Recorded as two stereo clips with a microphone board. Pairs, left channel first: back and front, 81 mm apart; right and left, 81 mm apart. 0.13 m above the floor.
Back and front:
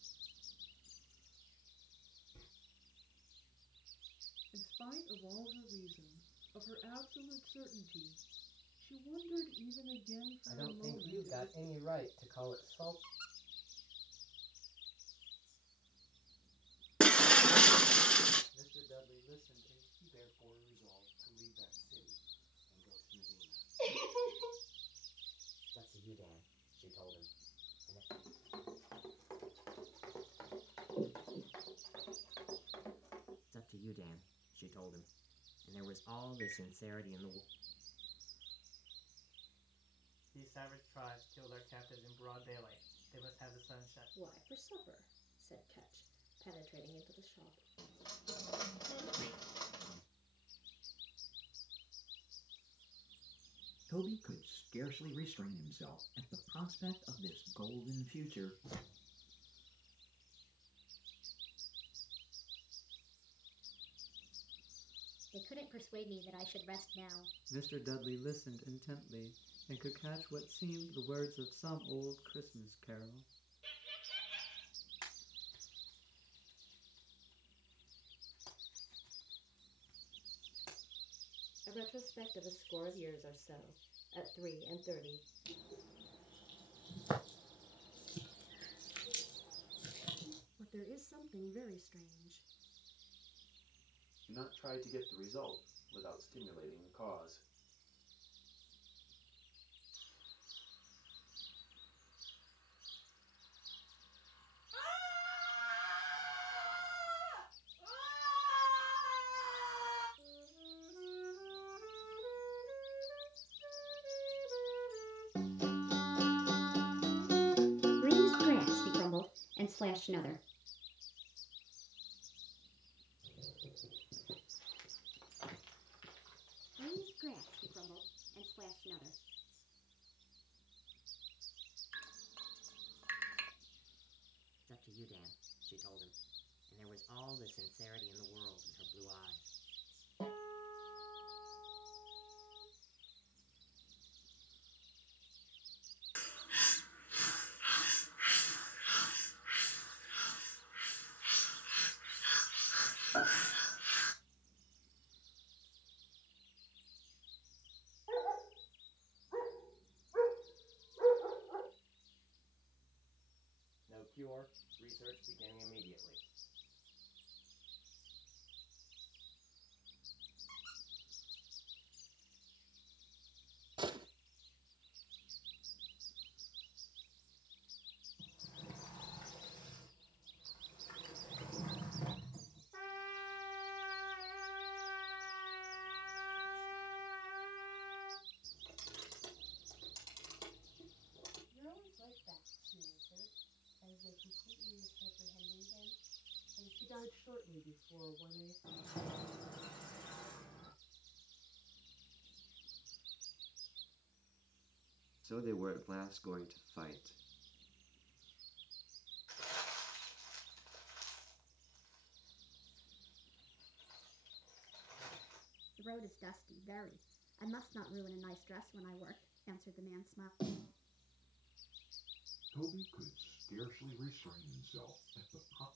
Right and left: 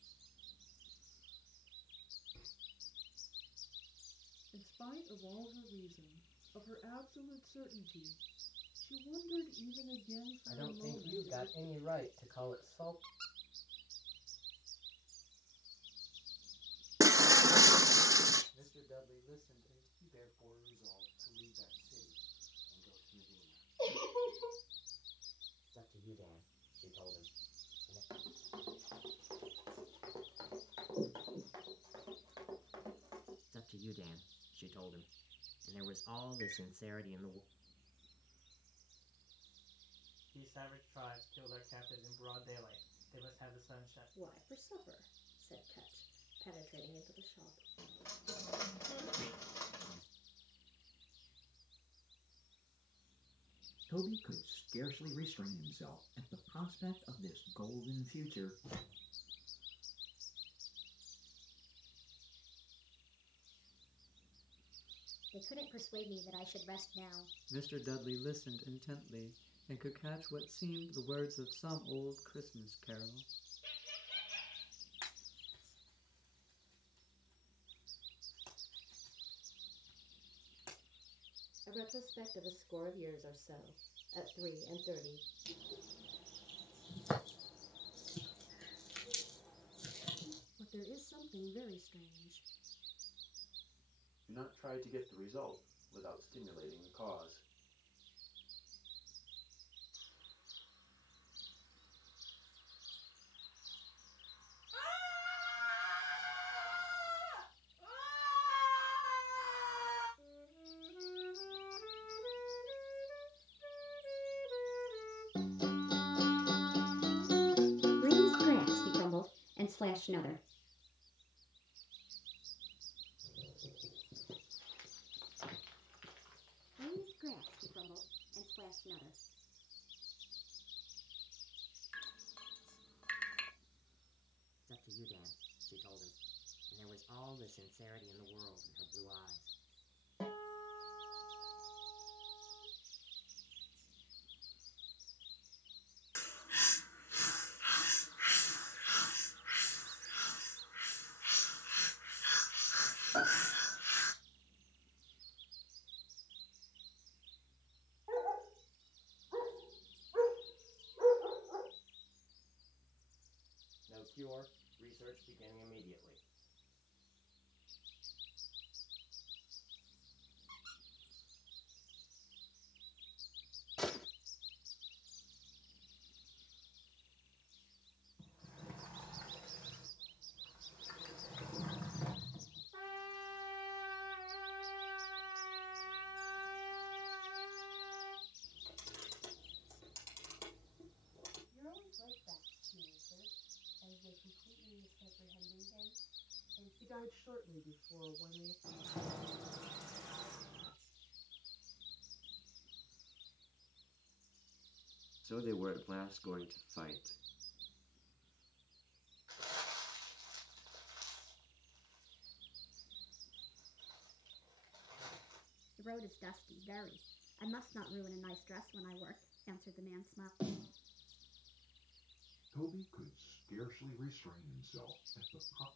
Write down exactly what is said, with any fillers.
In spite of all her reason, of her absolute certainty, she wondered even again for a moment. I don't think you've got any right to call it salt. Mister Dudley listened, and he therefore resolved to leave that city and go to Medina. It's up to you, Dan, she told him. And it... It's up to you, Dan, she told him. And there was all the sincerity in the world. These savage tribes killed our captives in broad daylight. They must have the sunshine. Why, for supper, said Ketch, penetrating into the shop. Toby could scarcely restrain himself at the prospect of this golden future. They couldn't persuade me that I should rest now. Mister Dudley listened intently and could catch what seemed the words of some old Christmas carol. A retrospect of a score of years or so, at three and thirty. But there is something very strange. Do not try to get the result without stimulating the cause. Raised grass, he grumbled, and slashed another. Raised grass, he grumbled, and slashed another. It's up to you, Dan, she told him, and there was all the sincerity in the world in her blue eyes. No cure, research beginning immediately. You're always like that, he answered, as though completely misapprehending him, and she died shortly before one a.m. So they were at last going to fight. The road is dusty, very. I must not ruin a nice dress when I work, answered the man, smiling. Toby could scarcely restrain himself at the pop.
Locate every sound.
2.4 s a door slam: 155° right, 6 m
4.5 s a woman speaking: 125° right, 2.5 m
10.5 s a man speaking: 145° right, 7 m
13.0 s a squeak: 30° right, 1.0 m
17.0 s breaking glass: 105° left, 0.6 m
18.5 s a man speaking: 170° right, 6 m
20.0 s a man speaking: 175° left, 6.5 m
23.8 s a giggle: 105° right, 2 m
25.7 s a man speaking: 135° left, 5 m
28.1 s running footsteps: 135° left, 2.5 m; by 33.4 s 130° left, 6.5 m
33.5 s a man speaking: 160° left, 1.2 m
36.4 s a microwave: 130° right, 2.5 m
40.3 s a man speaking: 125° left, 6 m
44.1 s a woman speaking: 145° right, 3 m
47.8 s a dropped coin: 145° right, 1.8 m
49.2 s a clunk: 175° right, 5 m
53.9 s a man speaking: 135° right, 1.8 m
58.6 s tearing paper: 160° right, 3.5 m
65.3 s a woman speaking: 115° right, 2 m
67.5 s a man speaking: 160° right, 1.9 m
73.6 s laughter: 95° right, 2.5 m
75.0 s a pop: 150° left, 7 m
81.7 s a woman speaking: 125° left, 2.5 m
85.5 s crushing: 175° right, 3.5 m
90.6 s a woman speaking: 85° right, 1.7 m
94.3 s a man speaking: 155° left, 7 m
99.9 s a bird: 125° right, 4 m
104.7 s a scream: 140° right, 2.0 m
110.2 s a flute: 35° right, 1.9 m
115.3 s a guitar: 115° right, 1.7 m
118.0 s a woman speaking: 135° right, 2.5 m
123.2 s footsteps: 125° left, 4 m; by 127.8 s straight behind, 7 m
126.8 s a woman speaking: 90° left, 1.2 m
131.9 s dripping: 35° right, 0.6 m
134.7 s a man speaking: 105° left, 1.5 m
140.2 s a guitar: 175° right, 5.5 m
146.2 s a bird: 130° right, 0.6 m
153.1 s a piano: 120° left, 6.5 m
158.1 s a dog barking: 135° left, 3.5 m
163.9 s a man speaking: 175° left, 6 m
170.5 s a squeak: 130° left, 6.5 m
173.8 s a gunshot: 5° right, 0.7 m
178.2 s a sliding door: 170° right, 3 m
182.7 s a trumpet: 130° left, 4 m
188.4 s a camera shutter: 145° right, 5 m
191.5 s a woman speaking: 165° right, 7.5 m
196.8 s a woman speaking: 175° left, 7.5 m
198.6 s keys jangling: straight behind, 4 m
205.2 s a man speaking: 45° right, 1.1 m
209.3 s crumpling: 135° left, 5 m
215.8 s a woman speaking: 145° right, 1.6 m
220.4 s a snare drum: 165° left, 1.9 m
222.5 s a man speaking: 130° right, 4.5 m